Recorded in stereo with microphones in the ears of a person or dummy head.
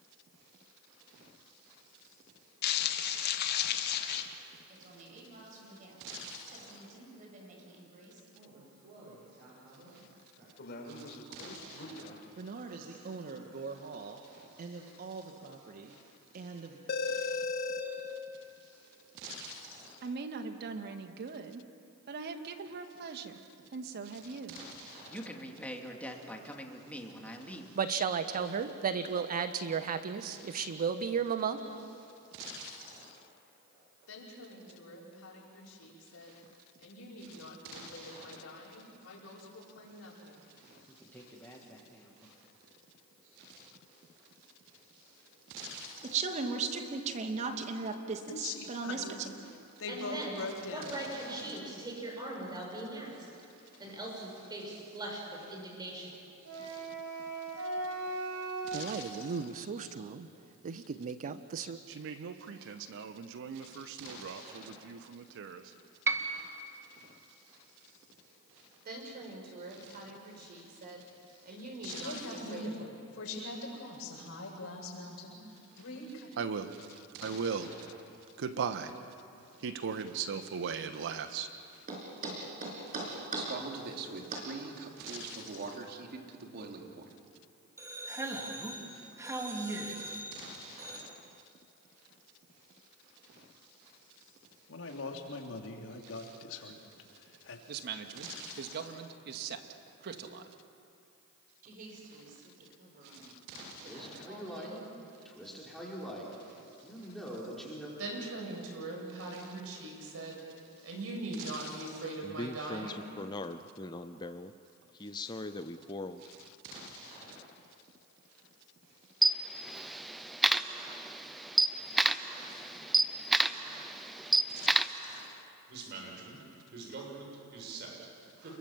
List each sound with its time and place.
2.6 s crumpling: 55° left (ahead or behind), 1.7 m
4.7 s a woman speaking: 45° right (ahead or behind), 9 m
8.3 s a man speaking: 55° right (ahead or behind), 7.5 m
10.6 s a man speaking: 50° left (ahead or behind), 6.5 m
12.4 s a man speaking: 50° right (ahead or behind), 1.8 m
16.9 s a phone ringing: 55° left (ahead or behind), 1.7 m
20.0 s a woman speaking: 60° right (ahead or behind), 2 m
25.1 s a man speaking: 5° left (ahead or behind), 3 m
27.8 s a woman speaking: 50° right (ahead or behind), 1.3 m
34.1 s a woman speaking: 90° left, 6 m
40.9 s a man speaking: 10° left (ahead or behind), 2.5 m
46.0 s a woman speaking: 40° right (ahead or behind), 2.5 m
48.3 s a woman speaking: 70° left (ahead or behind), 3.5 m
49.9 s a woman speaking: 20° right (ahead or behind), 8 m
56.5 s a flute: 80° right, 7 m
58.7 s a man speaking: 45° right (ahead or behind), 1.1 m
61.9 s a man speaking: 70° right (ahead or behind), 1.6 m
66.1 s a piano: 15° right (ahead or behind), 1.9 m
68.8 s a woman speaking: 50° right (ahead or behind), 5.5 m
71.8 s a woman speaking: 75° left (ahead or behind), 8 m
76.4 s a man speaking: 65° right (ahead or behind), 1.5 m
81.9 s a thud: 45° right (ahead or behind), 4.5 m
83.4 s a man speaking: 55° right (ahead or behind), 3.5 m
87.8 s a man speaking: 15° right (ahead or behind), 3 m
94.7 s a man speaking: 70° left (ahead or behind), 3 m
97.7 s a man speaking: 60° right (ahead or behind), 2 m
101.6 s a woman speaking: 50° right (ahead or behind), 6.5 m
103.8 s a man speaking: centre (ahead or behind), 5.5 m
108.0 s a woman speaking: 80° right, 7 m
112.2 s a man speaking: 25° left (ahead or behind), 0.6 m
119.2 s a camera shutter: 5° right (ahead or behind), 0.7 m
125.7 s a man speaking: 60° right (ahead or behind), 7.5 m